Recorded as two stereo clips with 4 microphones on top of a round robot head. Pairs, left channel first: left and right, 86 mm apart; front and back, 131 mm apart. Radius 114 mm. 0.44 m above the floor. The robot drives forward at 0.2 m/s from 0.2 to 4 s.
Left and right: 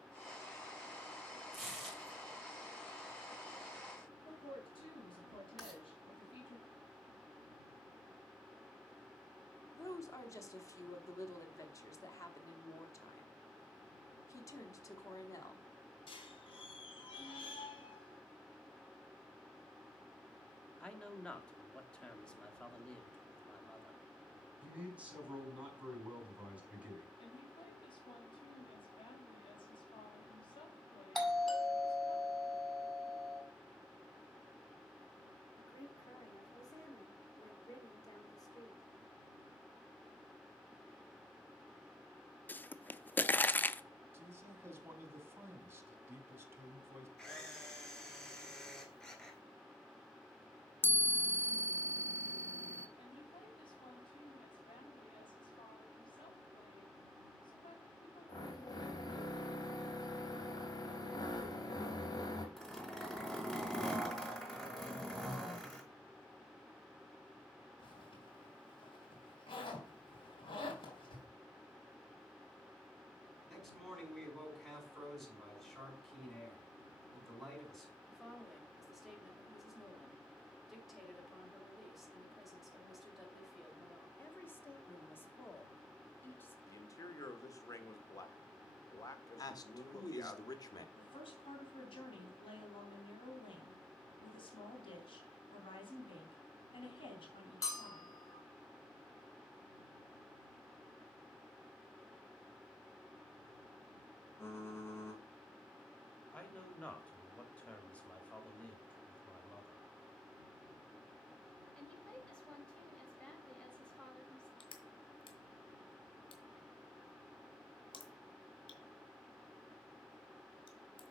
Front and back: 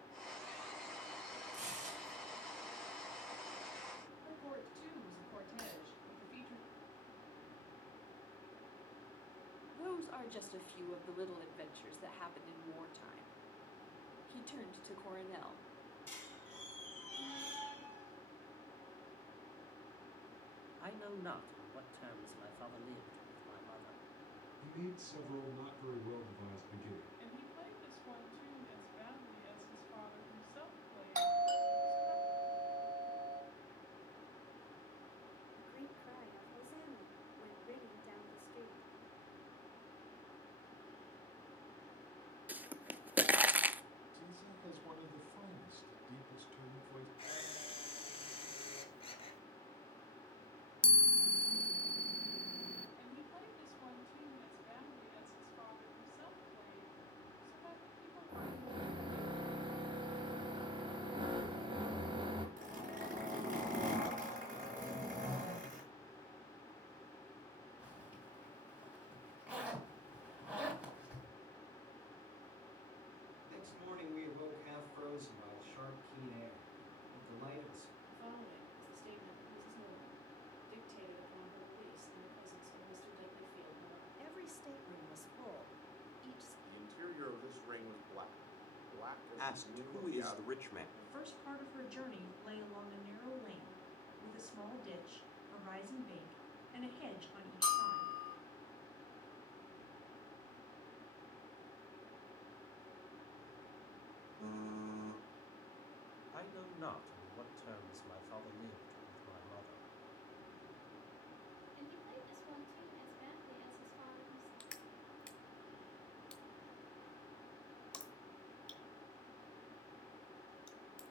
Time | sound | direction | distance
1.5 | tearing paper | straight behind | 3 m
4.2 | a woman speaking | 80° left | 4 m
5.6 | writing | straight behind | 4 m
9.7 | a woman speaking | 70° left | 1.2 m
16.1 | a squeak | 75° left | 3.5 m
20.8 | a man speaking | 145° left | 1.1 m
24.6 | a man speaking | 165° right | 4 m
27.2 | a woman speaking | 80° left | 2.5 m
31.1 | a doorbell | straight behind | 5 m
35.6 | a woman speaking | 70° left | 1.9 m
42.5 | a pop | 120° left | 0.5 m
44.1 | a man speaking | 120° right | 1.5 m
47.2 | a camera shutter | 15° left | 1.7 m
50.8 | a chime | 70° left | 0.7 m
53.0 | a woman speaking | 80° left | 3.5 m
58.3 | a drill | 130° left | 1.7 m
62.6 | a zipper | straight behind | 4.5 m
67.8 | a zipper | 100° left | 3.5 m
73.5 | a man speaking | straight behind | 4.5 m
78.1 | a woman speaking | straight behind | 2 m
84.2 | a woman speaking | 90° left | 1.3 m
86.7 | a man speaking | 130° left | 1.3 m
89.4 | a man speaking | 65° left | 1.1 m
91.0 | a woman speaking | 95° left | 3.5 m
97.6 | a bell | 50° left | 2.0 m
104.4 | typing on a keyboard | 150° left | 3 m
106.3 | a man speaking | 30° left | 1.3 m
111.8 | a woman speaking | 165° left | 2.5 m
114.6 | crushing | 85° left | 1.1 m